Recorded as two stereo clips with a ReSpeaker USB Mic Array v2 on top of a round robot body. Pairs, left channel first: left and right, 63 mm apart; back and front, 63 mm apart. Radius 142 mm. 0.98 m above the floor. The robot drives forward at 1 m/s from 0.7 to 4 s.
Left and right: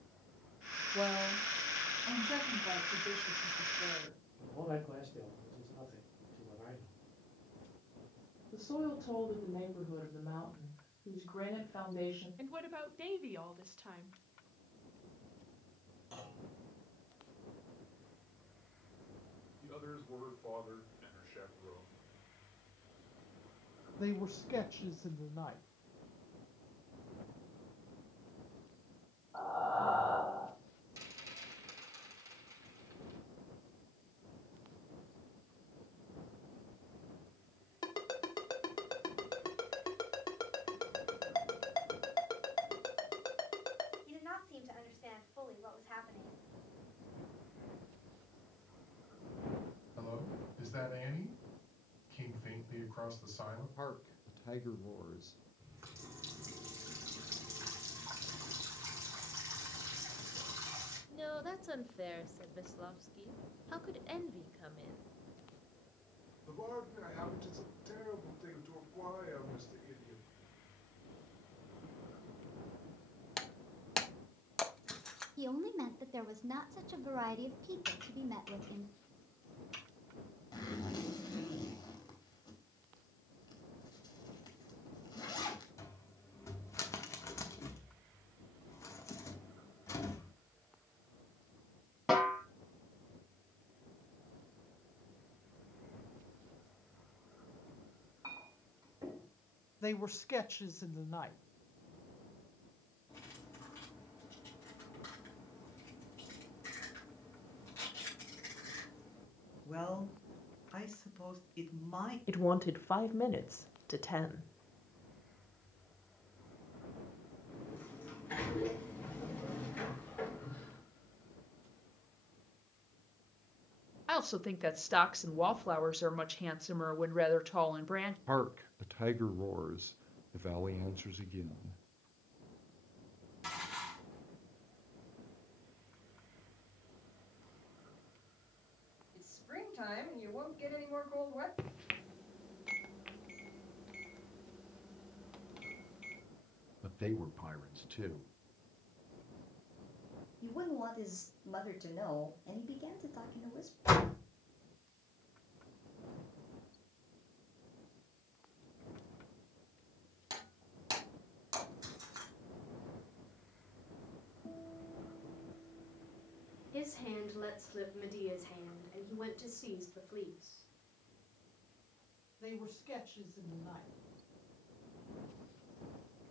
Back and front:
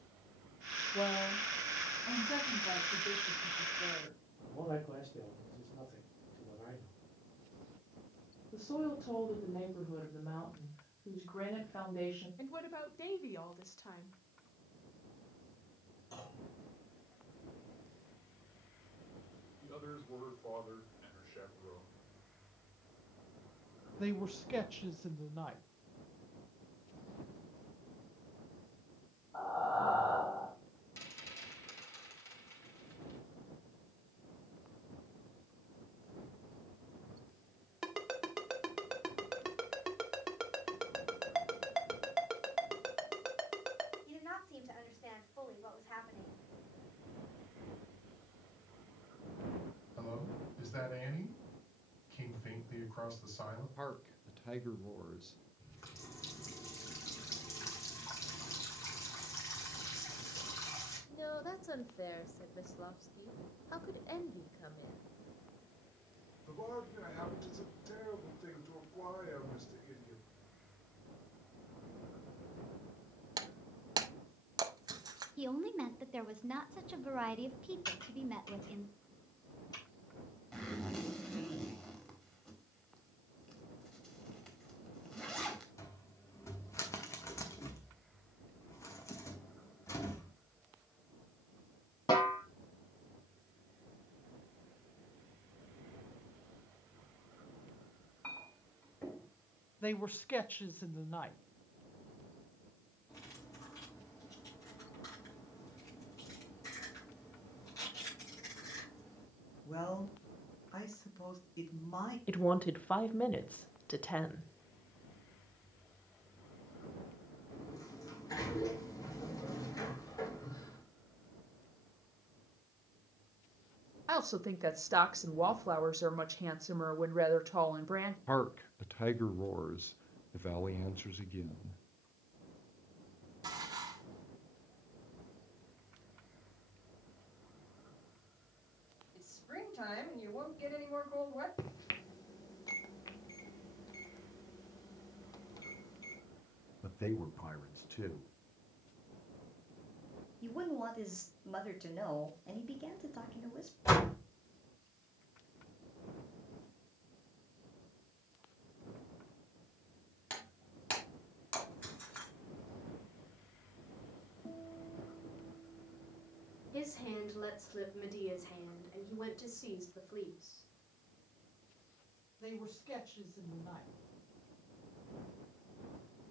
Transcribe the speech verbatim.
Well, on second thought, the district would prefer. Hold question, it's nothing to what I know. The soil told in the neighborhood of the mountain, whose granite foundation. And what about Davy all this time? The others were her father and her chaperone. They were sketches in the night. He did not seem to understand fully what was happening. Hello? Is that Annie? Came faintly across the silence. Hark, the tiger roars. No, that's unfair, said Veslovsky. How could envy come in? The Wagner habit is a terrible thing to acquire, Mister Idiot. He only meant that there was not such a variety of people to be met with in... They were sketches in the night. Well, I suppose it might... It wanted five minutes to ten. I also think that stocks and wallflowers are much handsomer when rather tall and branchy. Hark, the tiger roars. The valley answers again. It's springtime and you won't get any more cold weather. But they were pirates too. He wouldn't want his mother to know, and he began to talk in a whisper. His hand let slip Medea's hand, and he went to seize the fleece. They were sketches in the night.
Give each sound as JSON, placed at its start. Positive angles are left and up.
{"t": 0.9, "sound": "a woman speaking", "azimuth_deg": -175, "distance_m": 1.2}
{"t": 4.4, "sound": "a man speaking", "azimuth_deg": 165, "distance_m": 2.5}
{"t": 8.5, "sound": "a woman speaking", "azimuth_deg": 130, "distance_m": 2.5}
{"t": 12.4, "sound": "a woman speaking", "azimuth_deg": -160, "distance_m": 1.5}
{"t": 16.1, "sound": "a clunk", "azimuth_deg": -170, "distance_m": 3.0}
{"t": 19.6, "sound": "a man speaking", "azimuth_deg": 165, "distance_m": 5.0}
{"t": 24.0, "sound": "a man speaking", "azimuth_deg": 90, "distance_m": 0.8}
{"t": 29.3, "sound": "breathing", "azimuth_deg": 165, "distance_m": 6.0}
{"t": 31.0, "sound": "a rattle", "azimuth_deg": -130, "distance_m": 2.0}
{"t": 37.8, "sound": "a ringtone", "azimuth_deg": 80, "distance_m": 1.2}
{"t": 44.1, "sound": "a woman speaking", "azimuth_deg": 160, "distance_m": 6.0}
{"t": 50.0, "sound": "a man speaking", "azimuth_deg": 140, "distance_m": 6.0}
{"t": 53.8, "sound": "a man speaking", "azimuth_deg": 100, "distance_m": 1.0}
{"t": 55.6, "sound": "a running tap", "azimuth_deg": -135, "distance_m": 2.5}
{"t": 61.1, "sound": "a woman speaking", "azimuth_deg": -170, "distance_m": 1.0}
{"t": 66.5, "sound": "a man speaking", "azimuth_deg": 160, "distance_m": 6.5}
{"t": 73.4, "sound": "breaking glass", "azimuth_deg": 10, "distance_m": 0.7}
{"t": 75.4, "sound": "a woman speaking", "azimuth_deg": -70, "distance_m": 1.1}
{"t": 77.8, "sound": "typing on a keyboard", "azimuth_deg": -175, "distance_m": 4.5}
{"t": 80.5, "sound": "a zipper", "azimuth_deg": 105, "distance_m": 2.5}
{"t": 85.8, "sound": "a cupboard door", "azimuth_deg": 135, "distance_m": 1.0}
{"t": 92.1, "sound": "a snare drum", "azimuth_deg": -175, "distance_m": 1.8}
{"t": 98.2, "sound": "a clink", "azimuth_deg": -120, "distance_m": 3.5}
{"t": 99.8, "sound": "a man speaking", "azimuth_deg": 125, "distance_m": 1.0}
{"t": 103.1, "sound": "cutlery clinking", "azimuth_deg": 145, "distance_m": 5.5}
{"t": 109.7, "sound": "a man speaking", "azimuth_deg": 165, "distance_m": 2.0}
{"t": 112.3, "sound": "a woman speaking", "azimuth_deg": 125, "distance_m": 0.9}
{"t": 117.5, "sound": "a sliding door", "azimuth_deg": 155, "distance_m": 1.8}
{"t": 124.1, "sound": "a woman speaking", "azimuth_deg": 0, "distance_m": 1.0}
{"t": 128.3, "sound": "a man speaking", "azimuth_deg": -135, "distance_m": 0.7}
{"t": 133.4, "sound": "dishes clattering", "azimuth_deg": -5, "distance_m": 1.2}
{"t": 139.2, "sound": "a woman speaking", "azimuth_deg": 155, "distance_m": 4.5}
{"t": 141.6, "sound": "a microwave", "azimuth_deg": -165, "distance_m": 0.9}
{"t": 146.8, "sound": "a man speaking", "azimuth_deg": -150, "distance_m": 0.9}
{"t": 150.4, "sound": "a woman speaking", "azimuth_deg": 100, "distance_m": 1.7}
{"t": 153.8, "sound": "a door slam", "azimuth_deg": 140, "distance_m": 4.0}
{"t": 160.3, "sound": "breaking glass", "azimuth_deg": -115, "distance_m": 2.0}
{"t": 164.4, "sound": "a guitar", "azimuth_deg": 135, "distance_m": 1.6}
{"t": 166.7, "sound": "a woman speaking", "azimuth_deg": 145, "distance_m": 2.5}
{"t": 172.4, "sound": "a man speaking", "azimuth_deg": 150, "distance_m": 3.0}